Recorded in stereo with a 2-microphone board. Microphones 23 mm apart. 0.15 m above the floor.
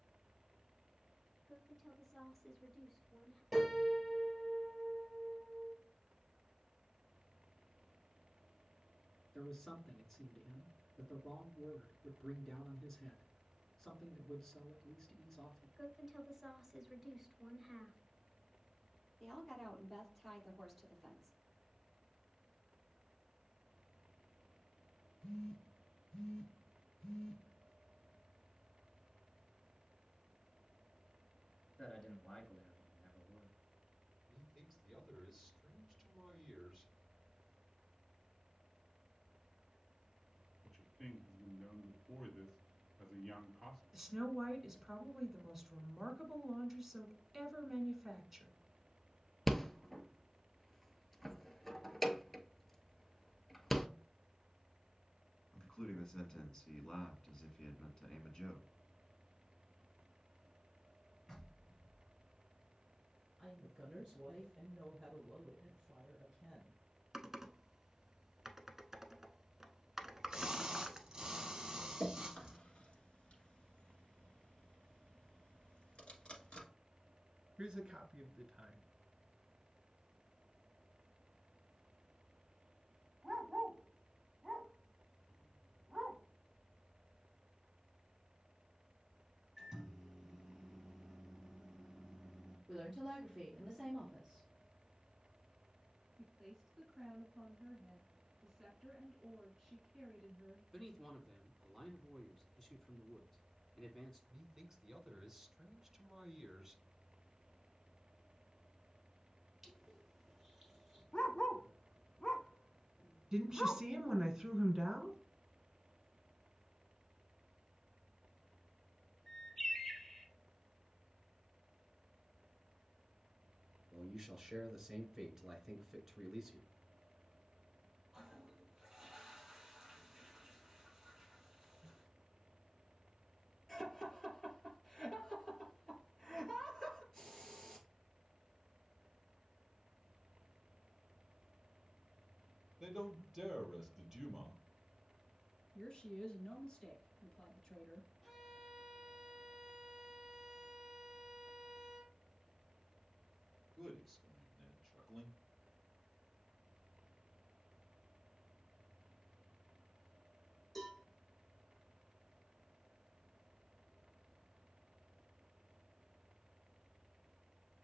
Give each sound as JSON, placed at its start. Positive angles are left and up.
{"t": 1.5, "sound": "a woman speaking", "side_deg": -5, "distance_m": 3.0}
{"t": 3.5, "sound": "a piano", "side_deg": -15, "distance_m": 3.0}
{"t": 9.3, "sound": "a man speaking", "side_deg": 15, "distance_m": 2.5}
{"t": 15.8, "sound": "a woman speaking", "side_deg": 0, "distance_m": 1.6}
{"t": 19.2, "sound": "a woman speaking", "side_deg": 0, "distance_m": 3.5}
{"t": 25.2, "sound": "a phone buzzing", "side_deg": 30, "distance_m": 1.2}
{"t": 31.8, "sound": "a man speaking", "side_deg": 40, "distance_m": 2.0}
{"t": 34.3, "sound": "a man speaking", "side_deg": -5, "distance_m": 2.5}
{"t": 40.6, "sound": "a man speaking", "side_deg": 0, "distance_m": 3.0}
{"t": 43.9, "sound": "a woman speaking", "side_deg": -5, "distance_m": 1.3}
{"t": 49.5, "sound": "a rattle", "side_deg": 10, "distance_m": 0.6}
{"t": 55.5, "sound": "a man speaking", "side_deg": 30, "distance_m": 1.6}
{"t": 61.3, "sound": "knocking", "side_deg": 10, "distance_m": 3.5}
{"t": 63.4, "sound": "a woman speaking", "side_deg": -15, "distance_m": 2.5}
{"t": 67.1, "sound": "typing on a keyboard", "side_deg": -15, "distance_m": 0.7}
{"t": 70.0, "sound": "a splash", "side_deg": -30, "distance_m": 1.5}
{"t": 72.0, "sound": "dripping", "side_deg": 50, "distance_m": 1.4}
{"t": 77.6, "sound": "a man speaking", "side_deg": -30, "distance_m": 1.2}
{"t": 83.2, "sound": "a dog barking", "side_deg": -25, "distance_m": 2.5}
{"t": 89.6, "sound": "a microwave", "side_deg": -20, "distance_m": 3.0}
{"t": 92.7, "sound": "a woman speaking", "side_deg": -5, "distance_m": 1.9}
{"t": 96.2, "sound": "a woman speaking", "side_deg": -10, "distance_m": 1.3}
{"t": 100.7, "sound": "a man speaking", "side_deg": 15, "distance_m": 1.5}
{"t": 104.3, "sound": "a man speaking", "side_deg": -20, "distance_m": 1.2}
{"t": 109.6, "sound": "crushing", "side_deg": -10, "distance_m": 2.5}
{"t": 111.1, "sound": "a dog barking", "side_deg": 45, "distance_m": 0.6}
{"t": 113.3, "sound": "a woman speaking", "side_deg": -30, "distance_m": 1.3}
{"t": 119.3, "sound": "a bird", "side_deg": 20, "distance_m": 0.8}
{"t": 123.9, "sound": "a man speaking", "side_deg": -10, "distance_m": 1.9}
{"t": 128.1, "sound": "a toilet flushing", "side_deg": -30, "distance_m": 2.5}
{"t": 133.7, "sound": "laughter", "side_deg": 5, "distance_m": 3.0}
{"t": 137.1, "sound": "a hiss", "side_deg": 15, "distance_m": 2.0}
{"t": 142.8, "sound": "a man speaking", "side_deg": -15, "distance_m": 2.5}
{"t": 145.8, "sound": "a woman speaking", "side_deg": 40, "distance_m": 1.7}
{"t": 148.2, "sound": "a violin", "side_deg": 5, "distance_m": 1.3}
{"t": 153.8, "sound": "a man speaking", "side_deg": 0, "distance_m": 2.5}
{"t": 160.8, "sound": "a cowbell", "side_deg": 5, "distance_m": 2.5}